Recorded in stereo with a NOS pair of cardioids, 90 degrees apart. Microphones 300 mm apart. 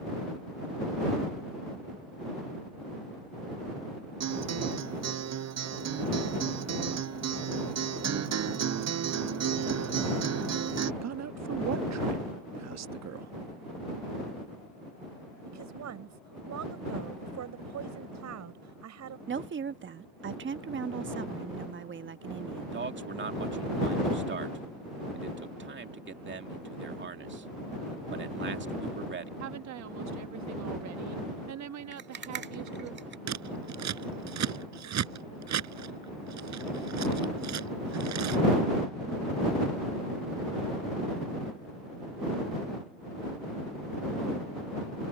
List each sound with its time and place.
4.2 s a guitar: 60° right
11.0 s a woman speaking: 60° right
15.4 s a woman speaking: 65° right
19.3 s a woman speaking: 40° right
22.7 s a man speaking: 40° right
29.4 s a woman speaking: 65° right
31.9 s a rattle: 35° right
33.3 s scissors: 65° right